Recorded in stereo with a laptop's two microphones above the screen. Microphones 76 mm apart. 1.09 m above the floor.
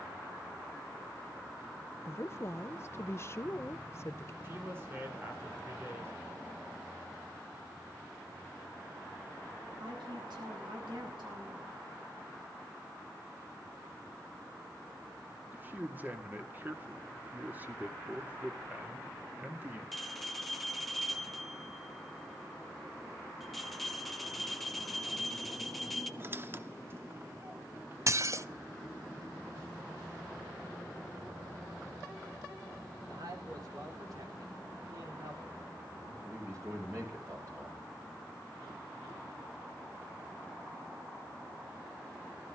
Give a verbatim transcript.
Butterflies, to be sure, said the cat. He was red after three days. I can't tell you. I daren't tell you. If you examine it carefully, you will see that both were found empty. The hive was well protected, clean and healthy. I believe he's going to make it, thought Tom.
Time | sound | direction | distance
2.0 | a woman speaking | 35° left (ahead or behind) | 0.6 m
4.4 | a woman speaking | 30° right (ahead or behind) | 3 m
9.8 | a woman speaking | 80° right | 7.5 m
15.5 | a man speaking | 25° right (ahead or behind) | 2 m
19.9 | a bell | centre (ahead or behind) | 1.1 m
26.2 | a squeak | 30° right (ahead or behind) | 0.7 m
28.1 | dishes clattering | 40° right (ahead or behind) | 0.7 m
33.1 | a man speaking | 55° right (ahead or behind) | 3.5 m
36.0 | a man speaking | 40° right (ahead or behind) | 7 m